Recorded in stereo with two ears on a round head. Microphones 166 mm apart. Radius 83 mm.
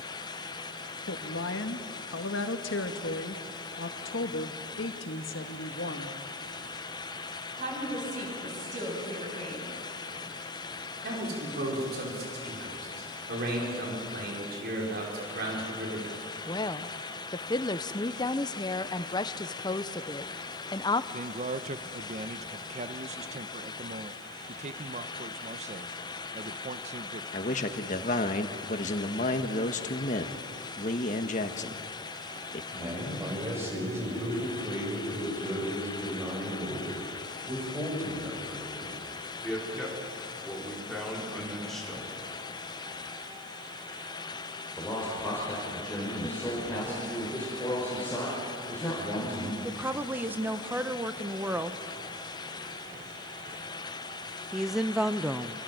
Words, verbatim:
Fort Lyon, Colorado Territory, October eighteen seventy-one. How do you seek the still clear rain? That was composed of sixteen verses, arranged on the plain year about to grant the river. Well, the fiddler smoothed down his hair and brushed his clothes a bit, and off. Danglars took advantage of Caderousse's temper at the moment to take him off towards Marseille. By the point seemed to... I wish I could divine what is in the mind of those two men, Lee and Jackson. It... We have kept what we found under the stone. The lost prospect of German soul passing through this quarrelsome side is not one. There probably is no harder work in the world. He's in Vendôme.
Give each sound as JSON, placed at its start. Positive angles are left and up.
{"t": 1.1, "sound": "a woman speaking", "side_deg": 75, "distance_m": 1.9}
{"t": 7.6, "sound": "a woman speaking", "side_deg": -40, "distance_m": 10.0}
{"t": 11.0, "sound": "a man speaking", "side_deg": -55, "distance_m": 5.5}
{"t": 16.5, "sound": "a woman speaking", "side_deg": 25, "distance_m": 0.8}
{"t": 21.1, "sound": "a man speaking", "side_deg": -35, "distance_m": 1.0}
{"t": 27.3, "sound": "a man speaking", "side_deg": 40, "distance_m": 1.5}
{"t": 32.7, "sound": "a man speaking", "side_deg": -15, "distance_m": 8.5}
{"t": 39.4, "sound": "a man speaking", "side_deg": 0, "distance_m": 6.0}
{"t": 44.8, "sound": "a man speaking", "side_deg": 10, "distance_m": 5.5}
{"t": 49.6, "sound": "a woman speaking", "side_deg": -10, "distance_m": 1.3}
{"t": 54.5, "sound": "a woman speaking", "side_deg": -5, "distance_m": 0.7}